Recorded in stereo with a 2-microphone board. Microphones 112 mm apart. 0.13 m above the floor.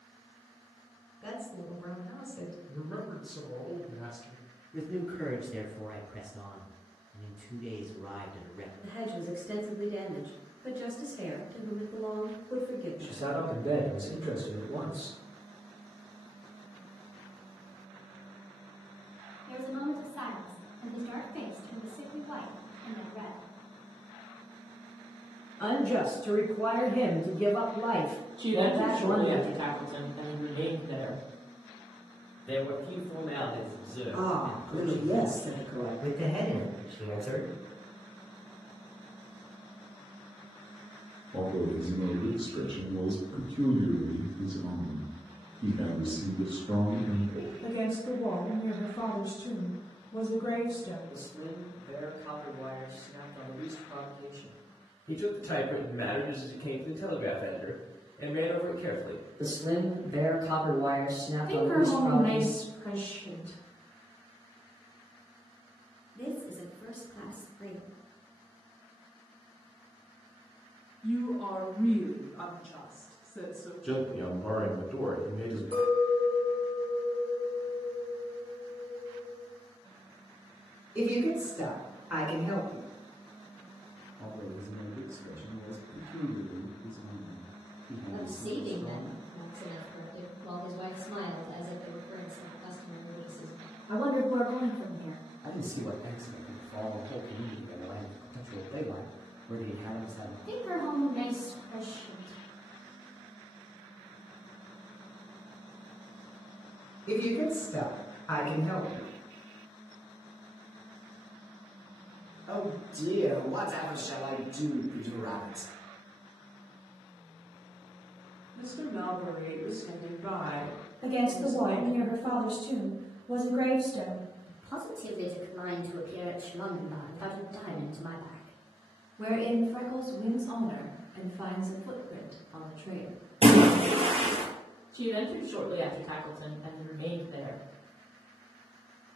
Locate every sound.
1.2 s a woman speaking: 5° left (ahead or behind), 1.2 m
2.7 s a man speaking: centre (ahead or behind), 1.1 m
4.7 s a man speaking: 5° right (ahead or behind), 1.6 m
8.8 s a woman speaking: 15° right (ahead or behind), 1.4 m
13.0 s a man speaking: 55° right (ahead or behind), 1.9 m
19.5 s a woman speaking: 10° right (ahead or behind), 1.4 m
25.6 s a woman speaking: 15° left (ahead or behind), 1.5 m
28.4 s a woman speaking: 50° right (ahead or behind), 1.8 m
32.5 s a man speaking: 10° left (ahead or behind), 1.4 m
34.1 s a woman speaking: 30° right (ahead or behind), 1.5 m
36.0 s a man speaking: 5° left (ahead or behind), 1.0 m
41.3 s a man speaking: 50° right (ahead or behind), 1.6 m
47.6 s a woman speaking: 35° left (ahead or behind), 1.2 m
51.1 s a man speaking: 30° right (ahead or behind), 1.3 m
55.1 s a man speaking: 25° left (ahead or behind), 1.8 m
59.4 s a man speaking: 35° right (ahead or behind), 1.7 m
61.5 s a woman speaking: 15° left (ahead or behind), 1.2 m
66.2 s a woman speaking: 15° left (ahead or behind), 1.4 m
71.0 s a woman speaking: 5° left (ahead or behind), 1.5 m
73.8 s a man speaking: centre (ahead or behind), 1.2 m
75.7 s a clink: 55° right (ahead or behind), 1.9 m
81.0 s a woman speaking: 15° right (ahead or behind), 1.6 m
84.2 s a man speaking: 20° right (ahead or behind), 1.1 m
88.1 s a woman speaking: 45° right (ahead or behind), 1.6 m
93.9 s a woman speaking: 40° right (ahead or behind), 1.9 m
95.4 s a man speaking: 25° right (ahead or behind), 1.1 m
100.5 s a woman speaking: centre (ahead or behind), 1.4 m
107.1 s a woman speaking: 20° left (ahead or behind), 1.2 m
112.5 s a man speaking: 30° right (ahead or behind), 1.3 m
118.5 s a woman speaking: 20° right (ahead or behind), 1.2 m
121.0 s a woman speaking: 40° right (ahead or behind), 1.8 m
124.5 s a woman speaking: 15° right (ahead or behind), 1.0 m
129.2 s a woman speaking: 20° right (ahead or behind), 1.2 m
133.4 s a splash: 60° right (ahead or behind), 0.9 m
134.9 s a woman speaking: 30° right (ahead or behind), 1.6 m